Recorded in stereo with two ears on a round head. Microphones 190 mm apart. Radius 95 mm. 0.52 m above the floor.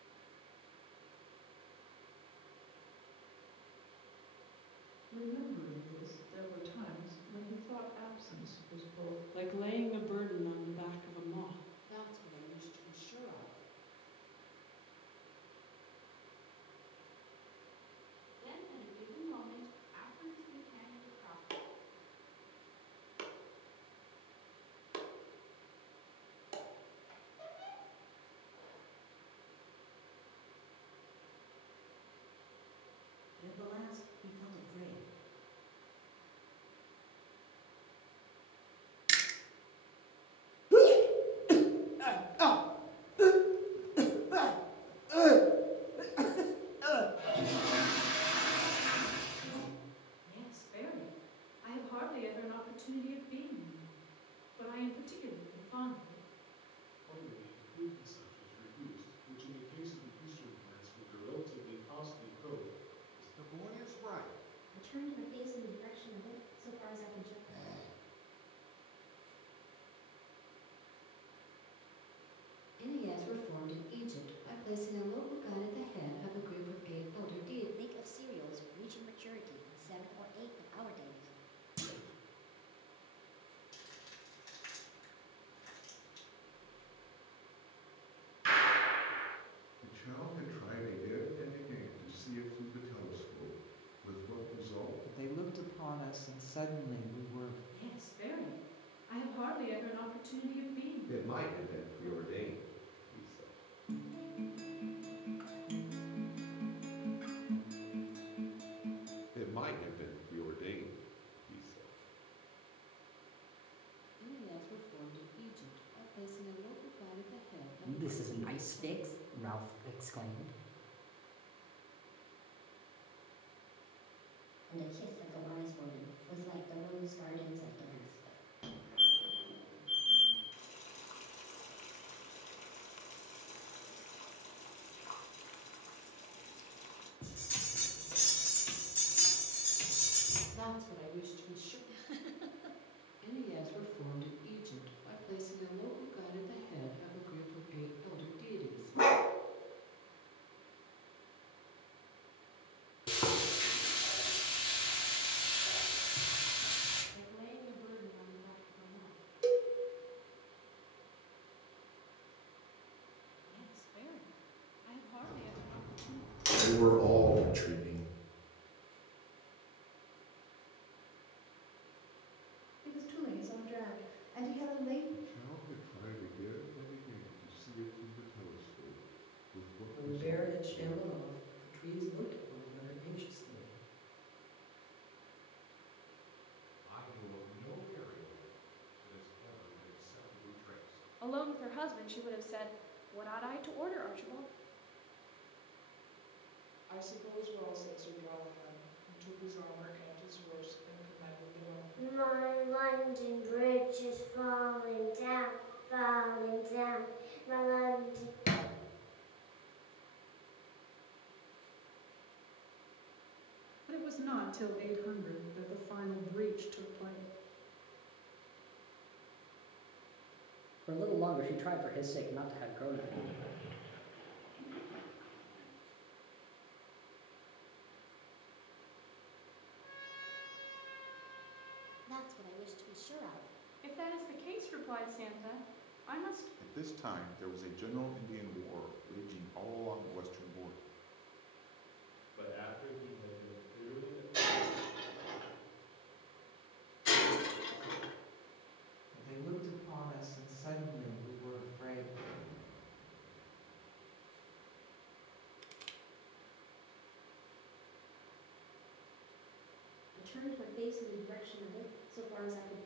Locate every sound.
5.1 s a woman speaking: 25° right (ahead or behind), 3 m; by 9.2 s 50° right (ahead or behind), 1.7 m
9.3 s a woman speaking: 30° left (ahead or behind), 0.9 m
11.9 s a woman speaking: 40° left (ahead or behind), 1.1 m
18.4 s a woman speaking: 20° right (ahead or behind), 2 m
21.5 s chopping: 45° right (ahead or behind), 1.2 m
27.1 s a squeak: 20° left (ahead or behind), 1.5 m
33.4 s a man speaking: 45° right (ahead or behind), 1.2 m
39.1 s chewing: 55° right (ahead or behind), 1.0 m
40.7 s a shout: 10° left (ahead or behind), 0.8 m
47.2 s a toilet flushing: 30° left (ahead or behind), 3 m
50.3 s a woman speaking: 50° left (ahead or behind), 2.0 m
57.1 s a man speaking: 25° left (ahead or behind), 2.5 m
63.4 s a man speaking: 15° right (ahead or behind), 0.8 m
64.7 s a woman speaking: 45° right (ahead or behind), 3 m
67.5 s a squeak: 10° right (ahead or behind), 2 m
72.8 s a woman speaking: 40° left (ahead or behind), 1.9 m
77.8 s a woman speaking: 40° right (ahead or behind), 0.9 m
81.8 s a clunk: 15° right (ahead or behind), 0.6 m
83.7 s crumpling: 20° left (ahead or behind), 3 m
88.5 s a gunshot: 45° right (ahead or behind), 2.5 m
89.8 s a man speaking: 70° left (ahead or behind), 1.8 m
95.0 s a woman speaking: 25° left (ahead or behind), 0.8 m
97.7 s a woman speaking: 50° left (ahead or behind), 1.1 m
101.1 s a man speaking: 55° left (ahead or behind), 1.1 m
103.9 s a guitar: 5° right (ahead or behind), 1.0 m
109.3 s a man speaking: 30° left (ahead or behind), 0.7 m
114.2 s a woman speaking: 25° left (ahead or behind), 0.7 m
117.8 s a man speaking: 10° right (ahead or behind), 0.9 m
124.7 s a woman speaking: 20° left (ahead or behind), 2.5 m
128.6 s a fire alarm: 5° right (ahead or behind), 1.9 m
130.5 s boiling: 35° left (ahead or behind), 0.7 m
137.2 s a bell: 10° left (ahead or behind), 1.3 m
140.5 s a woman speaking: 10° right (ahead or behind), 2 m
141.9 s a giggle: 75° right (ahead or behind), 0.6 m
143.2 s a woman speaking: 40° left (ahead or behind), 1.3 m
148.9 s a dog barking: 55° left (ahead or behind), 1.4 m
153.1 s frying: 25° left (ahead or behind), 1.1 m
157.1 s a woman speaking: 35° left (ahead or behind), 2.5 m
159.4 s a cowbell: 20° right (ahead or behind), 0.7 m
163.5 s a woman speaking: 30° left (ahead or behind), 0.7 m
165.2 s a crack: 35° left (ahead or behind), 2 m
166.6 s a man speaking: 40° right (ahead or behind), 2 m
172.8 s a woman speaking: 10° right (ahead or behind), 2.5 m
175.1 s a man speaking: 25° left (ahead or behind), 0.8 m
179.9 s a woman speaking: 45° left (ahead or behind), 1.8 m
186.8 s a man speaking: 70° left (ahead or behind), 2 m
191.2 s a woman speaking: 5° left (ahead or behind), 0.6 m
196.9 s a woman speaking: 40° right (ahead or behind), 1.4 m
202.0 s singing: 50° right (ahead or behind), 2 m
208.5 s a thud: 35° left (ahead or behind), 1.1 m
213.9 s a woman speaking: 45° right (ahead or behind), 1.2 m
220.9 s a man speaking: 20° right (ahead or behind), 0.8 m
222.9 s a splash: 10° left (ahead or behind), 1.7 m
229.8 s a trumpet: 20° left (ahead or behind), 1.0 m
232.1 s a woman speaking: 25° right (ahead or behind), 0.8 m
233.8 s a woman speaking: 10° right (ahead or behind), 1.1 m
236.6 s a man speaking: 15° right (ahead or behind), 0.7 m
242.4 s a man speaking: 55° left (ahead or behind), 2 m
244.3 s breaking glass: 25° right (ahead or behind), 1.4 m
247.1 s breaking glass: 60° left (ahead or behind), 0.7 m
249.1 s a woman speaking: 20° left (ahead or behind), 3 m
252.1 s an explosion: 5° right (ahead or behind), 3 m
255.6 s crushing: 35° right (ahead or behind), 0.6 m
260.1 s a woman speaking: 10° right (ahead or behind), 1.4 m